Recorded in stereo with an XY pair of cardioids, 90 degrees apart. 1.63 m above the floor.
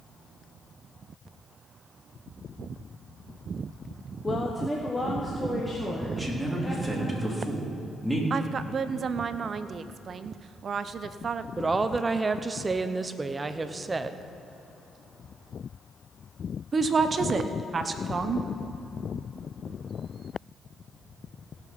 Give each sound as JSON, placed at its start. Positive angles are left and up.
{"t": 4.2, "sound": "a woman speaking", "azimuth_deg": 25, "distance_m": 1.1}
{"t": 6.2, "sound": "a man speaking", "azimuth_deg": -5, "distance_m": 3.0}
{"t": 8.3, "sound": "a woman speaking", "azimuth_deg": -50, "distance_m": 0.6}
{"t": 11.6, "sound": "a woman speaking", "azimuth_deg": -30, "distance_m": 0.8}
{"t": 16.7, "sound": "a woman speaking", "azimuth_deg": -40, "distance_m": 0.9}